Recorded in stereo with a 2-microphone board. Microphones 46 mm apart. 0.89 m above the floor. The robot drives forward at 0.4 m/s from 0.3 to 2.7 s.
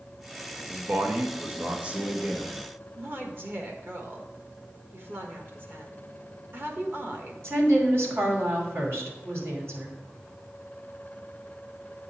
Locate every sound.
0.7 s a man speaking: 40° right (ahead or behind), 0.7 m; by 2.6 s 20° right (ahead or behind), 1.3 m
3.0 s a woman speaking: 45° right (ahead or behind), 1.2 m
7.4 s a woman speaking: 65° right (ahead or behind), 2.5 m